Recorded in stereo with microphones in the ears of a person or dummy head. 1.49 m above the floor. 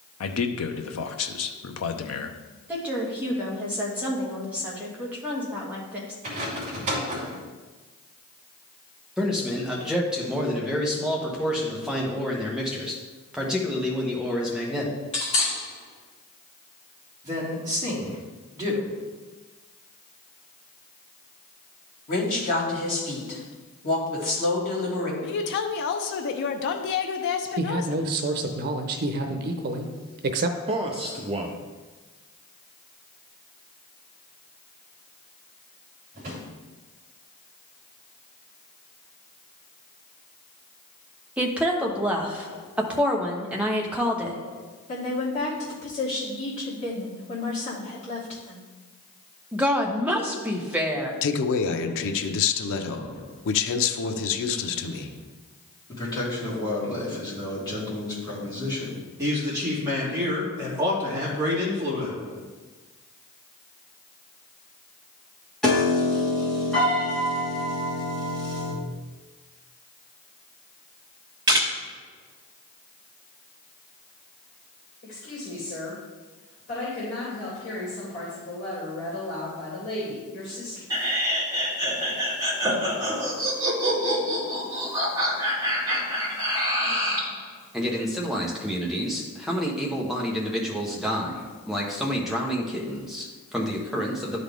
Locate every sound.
0.2 s a man speaking: 75° left (ahead or behind), 0.8 m
2.7 s a woman speaking: 10° right (ahead or behind), 1.7 m
6.2 s a rattle: 30° right (ahead or behind), 2.5 m
9.2 s a man speaking: 5° right (ahead or behind), 1.1 m
15.1 s cutlery clinking: 35° left (ahead or behind), 2.5 m
17.2 s a man speaking: 20° right (ahead or behind), 2.5 m
22.1 s a woman speaking: 50° left (ahead or behind), 2.5 m
25.2 s a woman speaking: 55° left (ahead or behind), 0.7 m
27.6 s a man speaking: 50° right (ahead or behind), 0.7 m
30.7 s a man speaking: 30° right (ahead or behind), 0.6 m
36.1 s a drawer: 35° right (ahead or behind), 2.5 m
41.4 s a woman speaking: 5° right (ahead or behind), 0.9 m
44.9 s a woman speaking: 35° left (ahead or behind), 2.5 m
49.5 s a woman speaking: 10° right (ahead or behind), 1.0 m
51.2 s a man speaking: 70° left (ahead or behind), 0.8 m
55.9 s a man speaking: 20° left (ahead or behind), 3.5 m
59.2 s a man speaking: 15° right (ahead or behind), 2 m
65.6 s a piano: 5° left (ahead or behind), 3.5 m
71.5 s a camera shutter: 15° right (ahead or behind), 1.0 m
75.0 s a woman speaking: 45° left (ahead or behind), 3 m
80.9 s laughter: 20° right (ahead or behind), 3.5 m
87.7 s a man speaking: centre (ahead or behind), 1.0 m